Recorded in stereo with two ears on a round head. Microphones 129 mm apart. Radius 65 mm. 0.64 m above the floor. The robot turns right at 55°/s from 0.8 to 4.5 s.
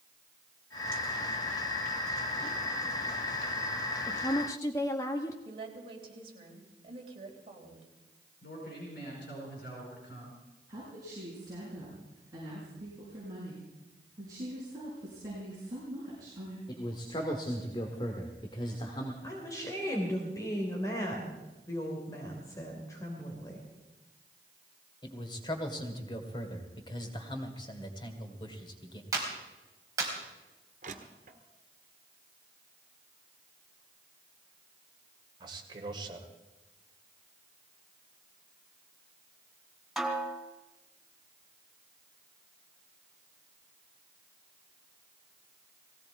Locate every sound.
4.1 s a woman speaking: 15° left (ahead or behind), 1.0 m; by 5.3 s 20° left (ahead or behind), 1.0 m
5.5 s a woman speaking: 40° right (ahead or behind), 3.5 m
8.4 s a man speaking: 70° left (ahead or behind), 5 m
10.7 s a woman speaking: 25° right (ahead or behind), 6.5 m
16.7 s a man speaking: 35° left (ahead or behind), 1.8 m
19.2 s a woman speaking: 25° left (ahead or behind), 3 m
25.0 s a man speaking: 30° left (ahead or behind), 2 m
29.1 s a clap: 25° right (ahead or behind), 4 m
30.8 s crushing: 55° right (ahead or behind), 1.5 m
35.4 s a man speaking: 30° right (ahead or behind), 2.5 m
40.0 s a snare drum: centre (ahead or behind), 2.5 m